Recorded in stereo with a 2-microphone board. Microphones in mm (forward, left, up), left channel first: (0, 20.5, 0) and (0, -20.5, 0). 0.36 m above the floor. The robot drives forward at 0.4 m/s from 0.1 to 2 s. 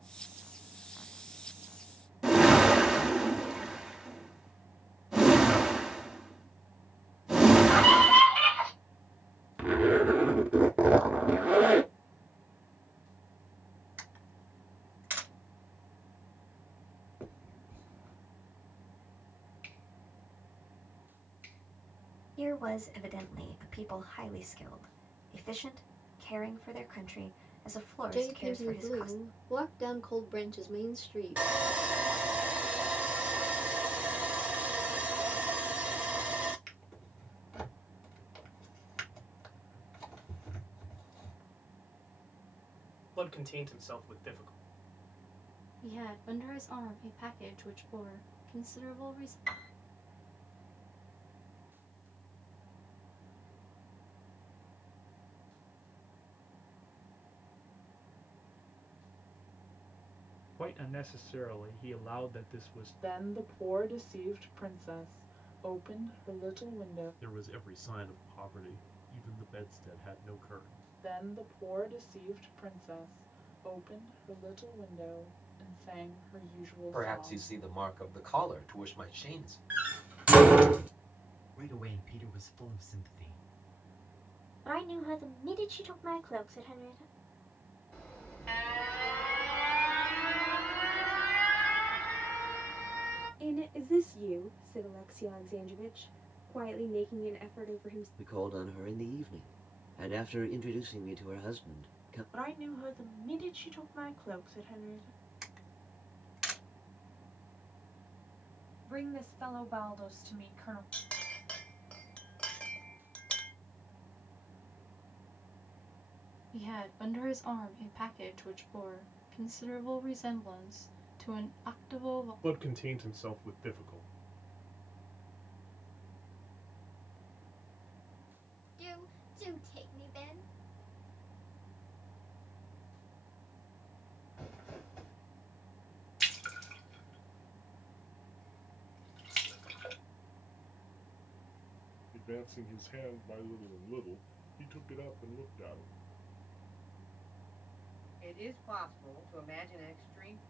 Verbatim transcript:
Here was evidently a people highly skilled, efficient, caring for their country as a florist Jane cares for his costume. Walked down Cold Branch's main street. Bud contained himself with difficulty. He had under his arm a package which bore considerable res- Quite unnecessarily, he allowed that this was... Then the poor, deceived princess opened her little window. There was every sign of poverty. Even the bedstead had no curtains. Then the poor, deceived princess opened her little window and sang her usual Perhaps song. You see the mark of the collar to which my chains... Right away, Peter was full of sympathy. I knew her the minute she took my cloak, said Henrietta. Anna, is this you? Said Alexei Alexandrovich, quietly making an effort over himself. We called on her in the evening, and after introducing me to her husband... But I knew her the minute she took my cloak, said Henrietta. Bring this fellow Baldos to me, Colonel... He had under his arm a package which bore considerable resemblance to an octavo... Bud contained himself with difficulty. Do, do take me, Ben. Advancing his hand by little and little, he took it up and looked at it. It is possible to imagine an extreme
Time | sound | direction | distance
2.2 | a whoosh | 15° right (ahead or behind) | 0.5 m
7.7 | a scream | 20° left (ahead or behind) | 1.3 m
9.6 | a zipper | 35° right (ahead or behind) | 0.7 m
14.0 | a camera shutter | 50° right (ahead or behind) | 1.2 m
17.2 | a finger snap | 45° right (ahead or behind) | 1.4 m
22.4 | a woman speaking | centre (ahead or behind) | 2 m
28.1 | a woman speaking | 10° left (ahead or behind) | 1.0 m
31.4 | sawing | 40° right (ahead or behind) | 0.7 m
36.7 | a drawer | centre (ahead or behind) | 1.6 m
43.2 | a man speaking | centre (ahead or behind) | 1.9 m
45.8 | a woman speaking | 15° right (ahead or behind) | 1.5 m
49.5 | a piano | 10° left (ahead or behind) | 1.7 m
60.6 | a man speaking | 30° left (ahead or behind) | 0.9 m
63.0 | a woman speaking | 15° right (ahead or behind) | 1.3 m
67.2 | a man speaking | 5° left (ahead or behind) | 0.9 m
71.0 | a woman speaking | 15° right (ahead or behind) | 1.3 m
76.9 | a man speaking | 20° left (ahead or behind) | 1.9 m
79.7 | a door slam | 30° right (ahead or behind) | 1.1 m
81.6 | a man speaking | 5° left (ahead or behind) | 2.5 m
84.7 | a woman speaking | 5° right (ahead or behind) | 2.0 m
87.9 | an alarm | 15° left (ahead or behind) | 1.6 m
93.4 | a woman speaking | 25° right (ahead or behind) | 0.9 m
98.2 | a man speaking | 25° right (ahead or behind) | 0.9 m
102.3 | a woman speaking | 20° right (ahead or behind) | 1.0 m
105.4 | a camera shutter | 10° right (ahead or behind) | 0.8 m
108.9 | a woman speaking | 35° right (ahead or behind) | 1.9 m
110.9 | a clink | 25° left (ahead or behind) | 0.6 m
116.5 | a woman speaking | 5° right (ahead or behind) | 1.9 m
122.4 | a man speaking | 20° right (ahead or behind) | 0.8 m
128.8 | a woman speaking | 15° right (ahead or behind) | 1.9 m
134.4 | crumpling | 10° left (ahead or behind) | 2 m
136.2 | a splash | 5° left (ahead or behind) | 0.9 m
142.1 | a man speaking | 40° left (ahead or behind) | 1.2 m
148.2 | a man speaking | 25° left (ahead or behind) | 1.4 m